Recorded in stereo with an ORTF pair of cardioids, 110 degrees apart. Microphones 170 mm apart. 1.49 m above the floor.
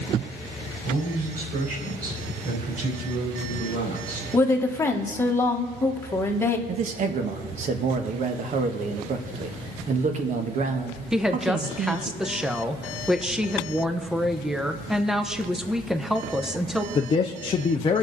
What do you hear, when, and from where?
0.8 s a man speaking: 65° right, 4 m
4.3 s a woman speaking: 15° left, 1.5 m
6.7 s a man speaking: 45° right, 1.4 m
11.1 s a woman speaking: 5° right, 0.8 m
16.9 s a man speaking: 30° left, 0.6 m